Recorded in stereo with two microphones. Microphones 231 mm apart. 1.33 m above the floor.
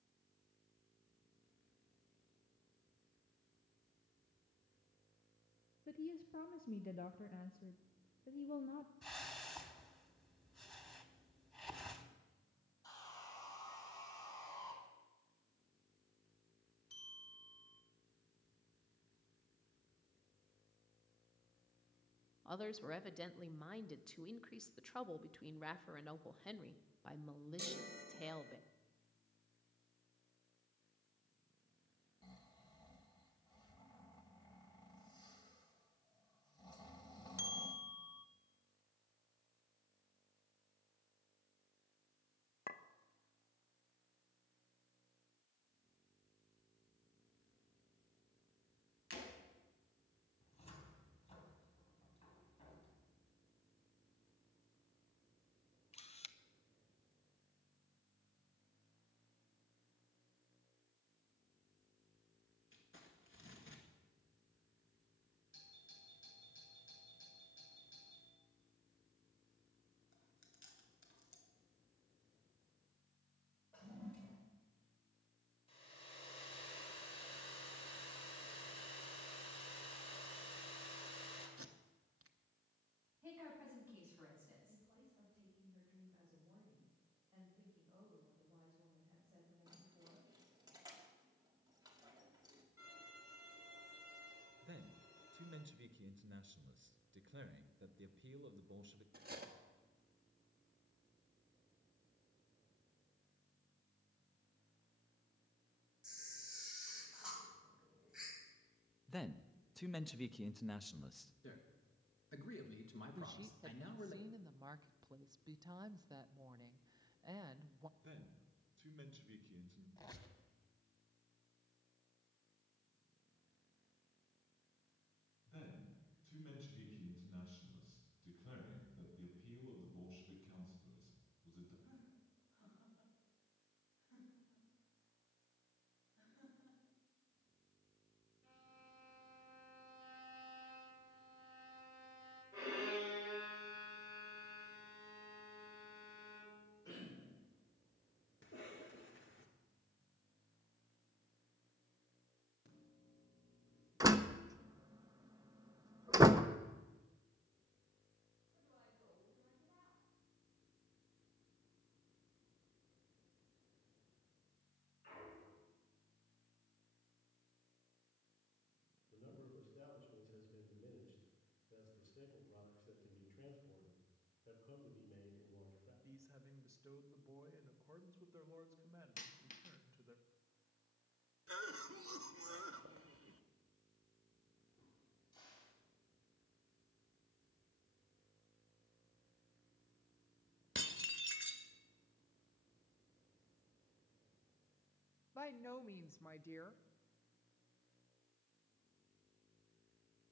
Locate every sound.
5.9 s a woman speaking: 40° left (ahead or behind), 0.6 m
9.0 s a whoosh: centre (ahead or behind), 1.4 m
12.8 s sawing: 15° left (ahead or behind), 3 m
16.9 s a bell: 40° left (ahead or behind), 3 m
22.4 s a woman speaking: 5° left (ahead or behind), 0.7 m
27.6 s a chime: 45° right (ahead or behind), 1.1 m
32.2 s snoring: 20° left (ahead or behind), 1.3 m
37.4 s a bell: 10° right (ahead or behind), 0.7 m
42.7 s a clink: 45° left (ahead or behind), 0.6 m
49.1 s breaking glass: 75° left (ahead or behind), 4.5 m
50.4 s a cupboard door: 30° left (ahead or behind), 3.5 m
55.9 s a camera shutter: 25° left (ahead or behind), 0.5 m
62.7 s crumpling: 60° left (ahead or behind), 2 m
65.5 s a doorbell: 60° left (ahead or behind), 9 m
70.1 s chewing: 60° left (ahead or behind), 3 m
73.7 s a toilet flushing: 5° left (ahead or behind), 5 m
75.7 s a hair dryer: 25° left (ahead or behind), 3 m
81.6 s tape being pulled: 75° right (ahead or behind), 0.9 m
83.2 s a woman speaking: 10° right (ahead or behind), 10 m
84.7 s a woman speaking: 15° right (ahead or behind), 8 m
89.7 s keys jangling: 15° right (ahead or behind), 2.5 m
92.8 s a violin: 10° right (ahead or behind), 10 m
94.6 s a man speaking: 55° right (ahead or behind), 0.9 m
99.1 s cutlery clinking: 45° right (ahead or behind), 1.4 m
106.0 s a camera shutter: 5° right (ahead or behind), 7.5 m
109.1 s a man speaking: centre (ahead or behind), 0.5 m
111.4 s a man speaking: 65° left (ahead or behind), 2 m
113.2 s a woman speaking: 15° right (ahead or behind), 0.5 m
118.0 s a man speaking: 55° right (ahead or behind), 1.5 m
120.0 s a squeak: 15° left (ahead or behind), 1.4 m
125.5 s a man speaking: 75° left (ahead or behind), 7.5 m
131.8 s laughter: 90° left, 7.5 m
138.4 s a violin: 10° right (ahead or behind), 8 m
142.5 s a violin: 15° right (ahead or behind), 7 m
146.8 s throat clearing: 15° left (ahead or behind), 5.5 m
148.4 s a cough: 55° left (ahead or behind), 2 m
152.7 s a microwave: 50° left (ahead or behind), 3.5 m
154.0 s a door slam: 15° right (ahead or behind), 0.6 m
158.5 s a woman speaking: 25° right (ahead or behind), 8.5 m
165.0 s a clunk: 45° left (ahead or behind), 8.5 m
169.1 s a man speaking: 35° left (ahead or behind), 5 m
176.0 s a man speaking: 15° right (ahead or behind), 1.7 m
179.2 s a dropped coin: 35° left (ahead or behind), 0.9 m
181.5 s a cough: 75° right (ahead or behind), 1.2 m
184.8 s a crack: 20° left (ahead or behind), 4 m
190.8 s dishes clattering: 60° right (ahead or behind), 1.1 m
195.3 s a woman speaking: 10° left (ahead or behind), 0.6 m